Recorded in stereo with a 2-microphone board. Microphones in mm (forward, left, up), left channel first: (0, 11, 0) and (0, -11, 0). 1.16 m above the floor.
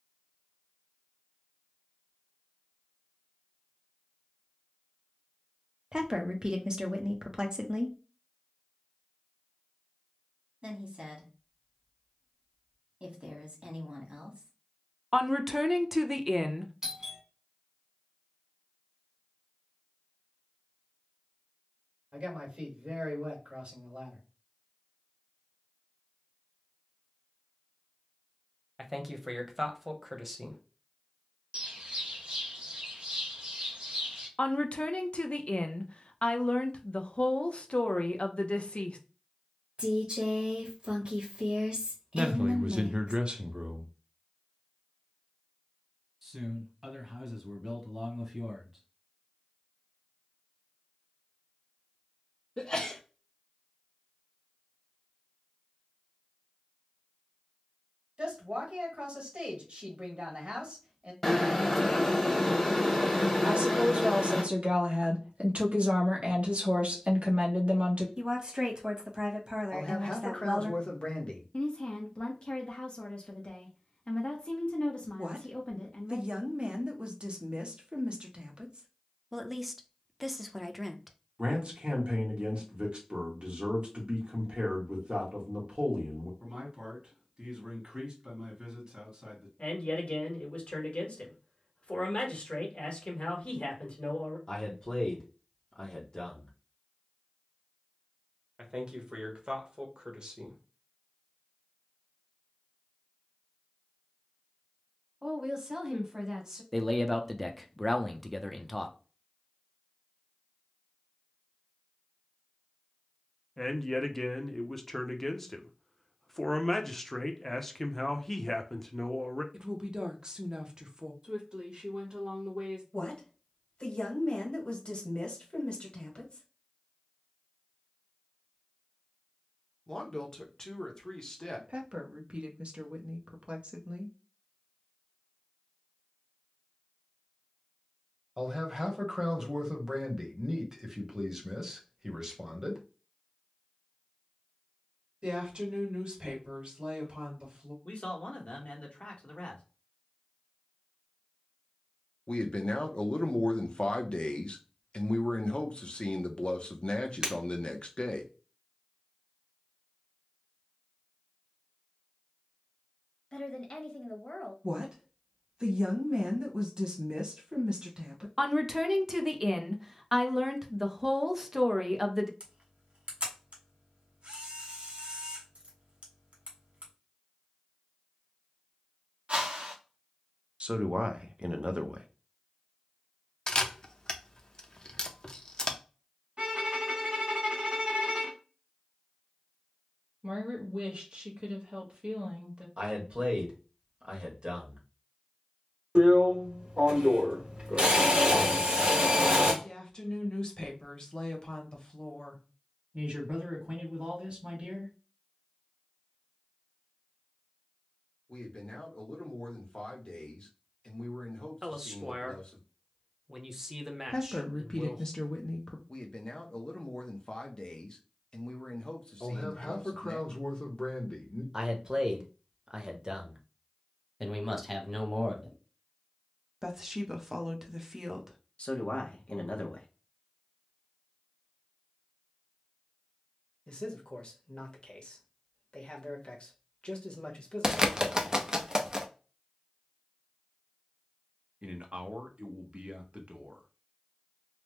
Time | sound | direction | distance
5.9 | a woman speaking | 40° right (ahead or behind) | 0.7 m
10.6 | a woman speaking | 65° right (ahead or behind) | 1.4 m
15.1 | a woman speaking | 15° right (ahead or behind) | 0.5 m
16.8 | a doorbell | 30° right (ahead or behind) | 1.3 m
22.1 | a man speaking | 80° right | 1.6 m
28.8 | a man speaking | 5° right (ahead or behind) | 0.8 m
31.5 | a bird | 65° right (ahead or behind) | 1.3 m
34.4 | a woman speaking | 65° left (ahead or behind) | 0.5 m
39.8 | a woman speaking | 65° right (ahead or behind) | 1.2 m
42.1 | a man speaking | 50° right (ahead or behind) | 0.6 m
46.2 | a man speaking | 15° right (ahead or behind) | 1.0 m
52.6 | a sneeze | 30° left (ahead or behind) | 0.7 m
58.2 | a woman speaking | 70° right (ahead or behind) | 1.6 m
61.2 | boiling | 15° left (ahead or behind) | 1.1 m
63.4 | a woman speaking | 85° right | 1.1 m
68.2 | a woman speaking | 45° right (ahead or behind) | 1.2 m
69.7 | a man speaking | 50° left (ahead or behind) | 0.9 m
71.5 | a woman speaking | 55° left (ahead or behind) | 0.8 m
75.2 | a woman speaking | 55° right (ahead or behind) | 0.8 m
79.3 | a woman speaking | 5° right (ahead or behind) | 0.5 m
81.4 | a man speaking | 65° right (ahead or behind) | 1.2 m
86.4 | a man speaking | 50° right (ahead or behind) | 1.4 m
89.6 | a man speaking | 70° left (ahead or behind) | 1.2 m
94.5 | a man speaking | 35° left (ahead or behind) | 0.8 m
98.6 | a man speaking | 50° right (ahead or behind) | 1.1 m
105.2 | a woman speaking | 30° right (ahead or behind) | 1.0 m
106.7 | a man speaking | centre (ahead or behind) | 0.5 m
113.6 | a man speaking | 10° left (ahead or behind) | 0.6 m
119.5 | a woman speaking | 40° right (ahead or behind) | 0.5 m
121.2 | a woman speaking | 50° right (ahead or behind) | 1.1 m
122.9 | a woman speaking | 55° left (ahead or behind) | 1.4 m
129.9 | a man speaking | 25° left (ahead or behind) | 0.8 m
131.7 | a woman speaking | 70° right (ahead or behind) | 0.7 m
138.4 | a man speaking | 25° right (ahead or behind) | 0.9 m
145.2 | a woman speaking | 70° right (ahead or behind) | 1.6 m
147.8 | a man speaking | 75° left (ahead or behind) | 1.2 m
152.3 | a man speaking | 50° left (ahead or behind) | 0.6 m
157.2 | breaking glass | 35° right (ahead or behind) | 1.1 m
163.3 | a woman speaking | 55° left (ahead or behind) | 1.1 m
164.6 | a woman speaking | 40° right (ahead or behind) | 1.1 m
168.4 | a woman speaking | 20° right (ahead or behind) | 0.5 m
172.4 | a camera shutter | 65° right (ahead or behind) | 1.5 m
179.3 | a whoosh | 70° right (ahead or behind) | 1.3 m
180.6 | a man speaking | 60° right (ahead or behind) | 0.6 m
183.5 | a camera shutter | 40° left (ahead or behind) | 0.6 m
186.4 | a violin | 60° right (ahead or behind) | 1.8 m
190.2 | a woman speaking | 60° right (ahead or behind) | 1.3 m
192.8 | a man speaking | 60° right (ahead or behind) | 1.4 m
195.9 | a drill | 55° right (ahead or behind) | 1.2 m
199.6 | a woman speaking | 40° left (ahead or behind) | 1.0 m
202.9 | a man speaking | 65° right (ahead or behind) | 1.6 m
208.3 | a man speaking | 55° left (ahead or behind) | 1.2 m
211.6 | a man speaking | 20° right (ahead or behind) | 0.7 m
214.1 | a woman speaking | 30° left (ahead or behind) | 0.5 m
215.9 | a man speaking | 35° left (ahead or behind) | 0.6 m
219.2 | a man speaking | 45° left (ahead or behind) | 0.9 m
221.5 | a man speaking | 35° right (ahead or behind) | 0.8 m
224.2 | a man speaking | 5° right (ahead or behind) | 0.8 m
226.6 | a woman speaking | 25° right (ahead or behind) | 0.6 m
228.6 | a man speaking | 75° left (ahead or behind) | 0.7 m
233.7 | a man speaking | 50° left (ahead or behind) | 1.0 m
237.6 | a bird | 30° right (ahead or behind) | 0.5 m
241.6 | a man speaking | 70° right (ahead or behind) | 0.8 m